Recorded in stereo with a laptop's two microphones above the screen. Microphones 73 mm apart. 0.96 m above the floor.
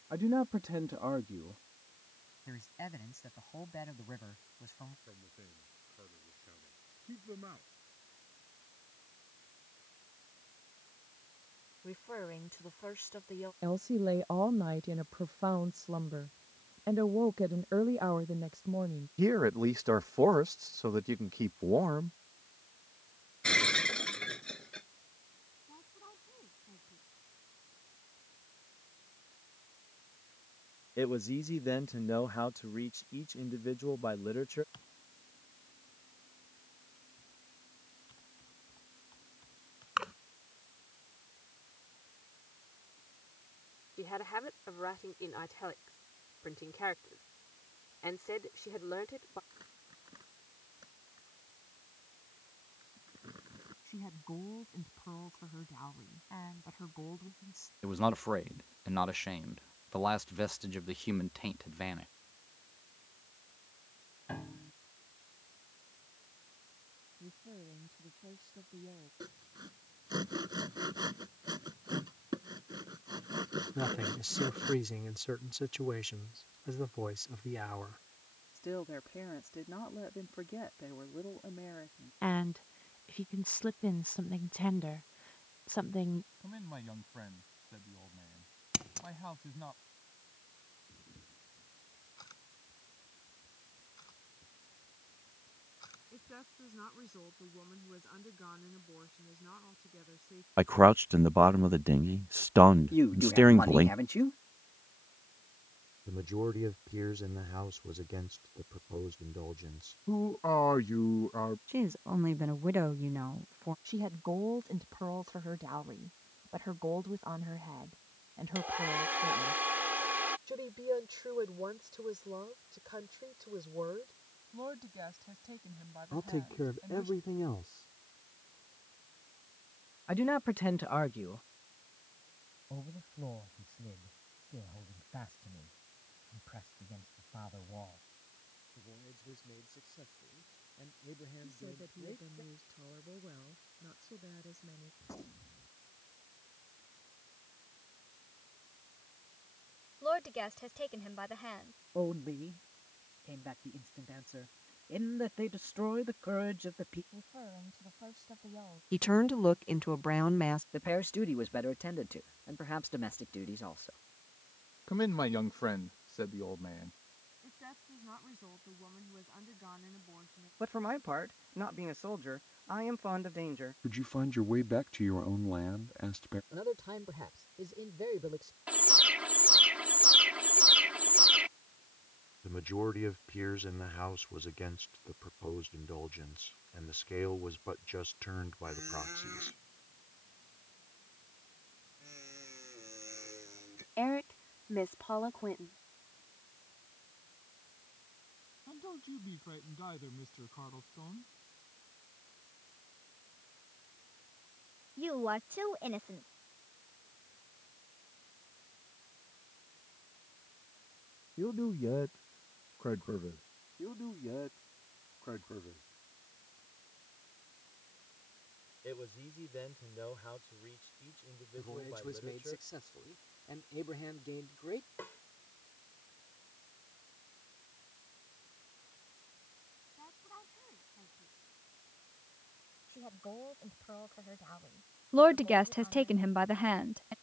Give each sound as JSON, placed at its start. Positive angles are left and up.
{"t": 0.1, "sound": "a man speaking", "side_deg": -65}
{"t": 2.5, "sound": "a man speaking", "side_deg": 45}
{"t": 5.1, "sound": "a man speaking", "side_deg": -55}
{"t": 11.8, "sound": "a woman speaking", "side_deg": 30}
{"t": 13.6, "sound": "a woman speaking", "side_deg": -60}
{"t": 19.2, "sound": "a man speaking", "side_deg": -55}
{"t": 23.4, "sound": "breaking glass", "side_deg": 10}
{"t": 25.7, "sound": "a woman speaking", "side_deg": 65}
{"t": 31.0, "sound": "a man speaking", "side_deg": 40}
{"t": 34.7, "sound": "typing on a keyboard", "side_deg": 85}
{"t": 40.0, "sound": "a splash", "side_deg": -10}
{"t": 44.0, "sound": "a woman speaking", "side_deg": 50}
{"t": 49.5, "sound": "crumpling", "side_deg": -75}
{"t": 53.9, "sound": "a woman speaking", "side_deg": 40}
{"t": 56.3, "sound": "a woman speaking", "side_deg": 45}
{"t": 57.8, "sound": "a man speaking", "side_deg": -5}
{"t": 64.3, "sound": "a piano", "side_deg": 20}
{"t": 67.2, "sound": "a woman speaking", "side_deg": -70}
{"t": 69.2, "sound": "sawing", "side_deg": -70}
{"t": 73.8, "sound": "a man speaking", "side_deg": -5}
{"t": 78.5, "sound": "a woman speaking", "side_deg": 45}
{"t": 82.2, "sound": "a woman speaking", "side_deg": 20}
{"t": 86.4, "sound": "a man speaking", "side_deg": -5}
{"t": 88.7, "sound": "scissors", "side_deg": -15}
{"t": 90.9, "sound": "a camera shutter", "side_deg": 70}
{"t": 96.1, "sound": "a woman speaking", "side_deg": 0}
{"t": 100.6, "sound": "a man speaking", "side_deg": -35}
{"t": 102.9, "sound": "a man speaking", "side_deg": 40}
{"t": 106.1, "sound": "a man speaking", "side_deg": -85}
{"t": 110.1, "sound": "a man speaking", "side_deg": 55}
{"t": 111.7, "sound": "a woman speaking", "side_deg": -35}
{"t": 113.8, "sound": "a woman speaking", "side_deg": -60}
{"t": 118.5, "sound": "a hair dryer", "side_deg": -25}
{"t": 120.5, "sound": "a woman speaking", "side_deg": -80}
{"t": 124.5, "sound": "a woman speaking", "side_deg": -80}
{"t": 126.1, "sound": "a man speaking", "side_deg": 80}
{"t": 130.1, "sound": "a man speaking", "side_deg": 25}
{"t": 132.7, "sound": "a man speaking", "side_deg": 20}
{"t": 138.8, "sound": "a man speaking", "side_deg": 70}
{"t": 141.4, "sound": "a woman speaking", "side_deg": -50}
{"t": 145.0, "sound": "a gunshot", "side_deg": 50}
{"t": 150.0, "sound": "a woman speaking", "side_deg": 10}
{"t": 151.9, "sound": "a man speaking", "side_deg": -30}
{"t": 157.1, "sound": "a woman speaking", "side_deg": -60}
{"t": 158.9, "sound": "a woman speaking", "side_deg": 15}
{"t": 160.7, "sound": "a man speaking", "side_deg": 30}
{"t": 164.9, "sound": "a man speaking", "side_deg": 60}
{"t": 167.4, "sound": "a woman speaking", "side_deg": -20}
{"t": 170.6, "sound": "a man speaking", "side_deg": -35}
{"t": 173.8, "sound": "a man speaking", "side_deg": 10}
{"t": 176.5, "sound": "a man speaking", "side_deg": -65}
{"t": 178.7, "sound": "an alarm", "side_deg": -15}
{"t": 182.4, "sound": "a man speaking", "side_deg": 25}
{"t": 188.6, "sound": "a squeak", "side_deg": -45}
{"t": 194.0, "sound": "a woman speaking", "side_deg": 30}
{"t": 198.7, "sound": "a man speaking", "side_deg": 75}
{"t": 205.0, "sound": "a woman speaking", "side_deg": -25}
{"t": 211.4, "sound": "a man speaking", "side_deg": 45}
{"t": 213.8, "sound": "a man speaking", "side_deg": 45}
{"t": 218.8, "sound": "a man speaking", "side_deg": 25}
{"t": 221.6, "sound": "a man speaking", "side_deg": 80}
{"t": 225.0, "sound": "a snare drum", "side_deg": 30}
{"t": 230.0, "sound": "a woman speaking", "side_deg": 30}
{"t": 232.9, "sound": "a woman speaking", "side_deg": 35}
{"t": 235.1, "sound": "a woman speaking", "side_deg": -20}